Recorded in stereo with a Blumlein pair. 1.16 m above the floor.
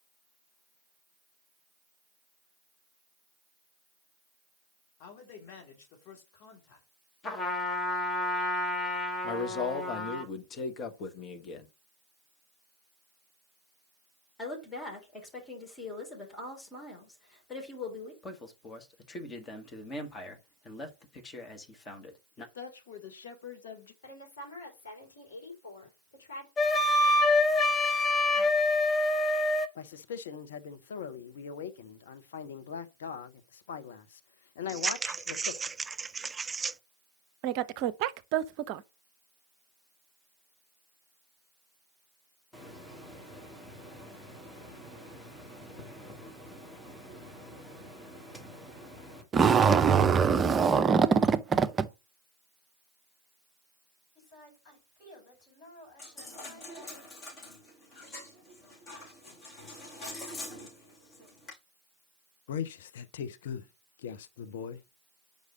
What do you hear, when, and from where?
5.0 s a man speaking: 45° left, 3 m
7.2 s a trumpet: 25° left, 1.8 m
9.2 s a man speaking: 35° left, 1.4 m
14.4 s a woman speaking: 20° left, 3.5 m
18.2 s a man speaking: 20° left, 1.8 m
22.6 s a woman speaking: 55° left, 1.7 m
24.0 s a woman speaking: 60° left, 4 m
26.6 s a flute: 20° left, 1.0 m
29.8 s a man speaking: 60° left, 0.9 m
34.7 s scissors: 15° right, 0.5 m
37.4 s a woman speaking: 45° right, 0.6 m
42.5 s a hiss: 10° left, 3 m
49.3 s a zipper: 20° right, 0.6 m
54.1 s a woman speaking: 35° left, 5.5 m
56.0 s a dropped coin: 30° left, 4.5 m
62.5 s a man speaking: 55° left, 0.6 m